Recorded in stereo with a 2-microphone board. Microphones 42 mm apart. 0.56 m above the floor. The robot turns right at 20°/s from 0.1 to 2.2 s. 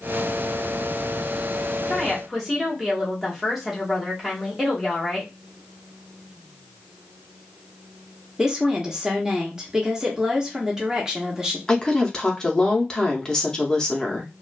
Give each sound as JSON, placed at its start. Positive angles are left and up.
{"t": 1.9, "sound": "a woman speaking", "side_deg": 0, "distance_m": 1.1}
{"t": 8.4, "sound": "a woman speaking", "side_deg": -15, "distance_m": 0.9}
{"t": 11.7, "sound": "a woman speaking", "side_deg": 15, "distance_m": 0.7}